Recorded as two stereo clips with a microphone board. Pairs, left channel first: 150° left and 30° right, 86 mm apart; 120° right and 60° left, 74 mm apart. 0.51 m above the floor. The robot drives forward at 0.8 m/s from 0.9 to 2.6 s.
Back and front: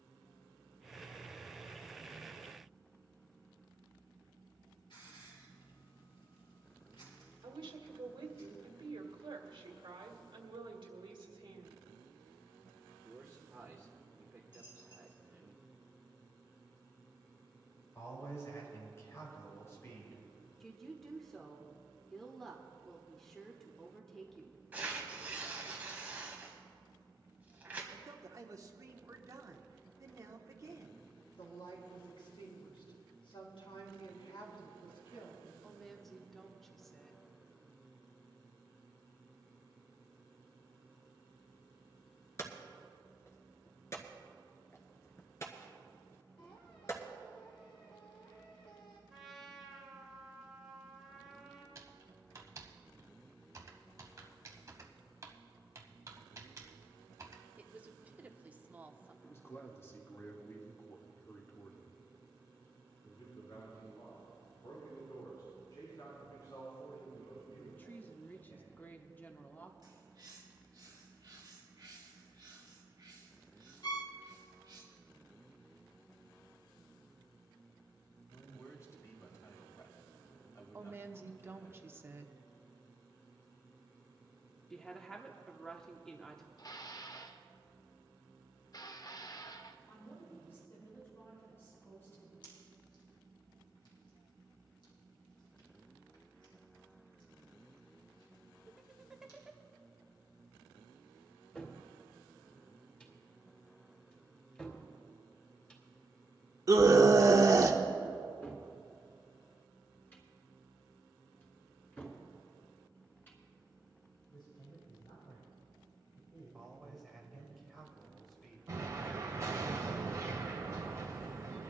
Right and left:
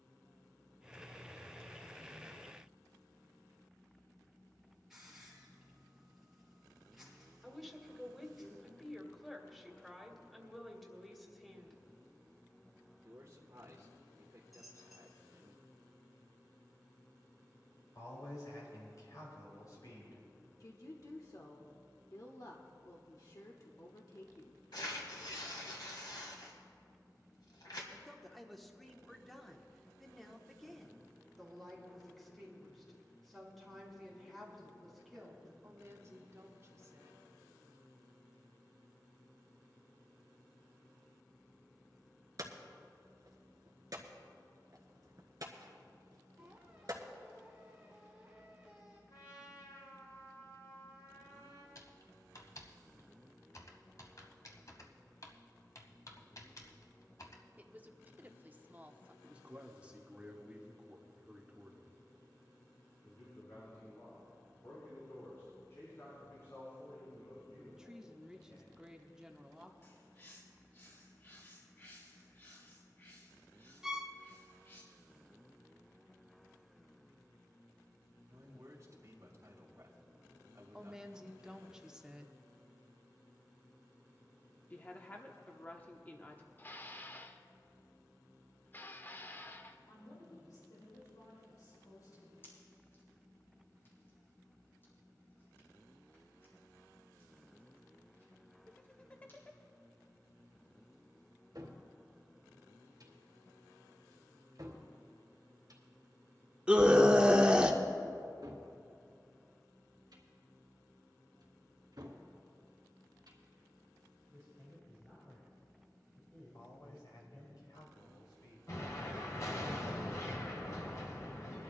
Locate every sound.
4.9 s a hiss: 145° left, 4 m
7.4 s a woman speaking: 30° right, 1.7 m
13.0 s a man speaking: 40° left, 1.1 m
14.5 s a dropped coin: 150° left, 3 m
17.9 s a man speaking: 155° right, 4.5 m
20.6 s a woman speaking: 125° right, 1.2 m
24.7 s tearing paper: 100° right, 1.8 m
27.9 s a man speaking: 35° right, 1.0 m
31.4 s a woman speaking: 150° left, 4 m
35.6 s a woman speaking: 65° left, 1.2 m
42.4 s hammering: 95° left, 1.6 m
46.4 s a squeak: 140° left, 3.5 m
49.1 s a trumpet: 115° right, 2.5 m
51.8 s typing on a keyboard: 80° right, 1.2 m
57.6 s a woman speaking: 25° left, 0.8 m
59.2 s a man speaking: 120° left, 1.4 m
63.0 s a man speaking: 165° right, 4.5 m
67.6 s a woman speaking: 125° left, 0.9 m
69.8 s a bird: 70° right, 4.5 m
73.8 s a violin: 140° left, 0.6 m
78.3 s a man speaking: 105° left, 2.5 m
80.7 s a woman speaking: 10° right, 0.8 m
84.7 s a woman speaking: 140° right, 0.9 m
86.6 s dishes clattering: straight behind, 0.7 m
89.9 s a woman speaking: 150° right, 4 m
92.4 s a pop: straight behind, 4 m
98.7 s laughter: 100° right, 0.6 m
101.5 s a cupboard door: 75° left, 3 m
106.7 s a scream: 10° right, 1.1 m
108.4 s a cupboard door: 80° left, 2.5 m
114.3 s a man speaking: 170° left, 3.5 m
116.5 s a man speaking: 120° right, 3 m
118.7 s an explosion: 80° right, 1.5 m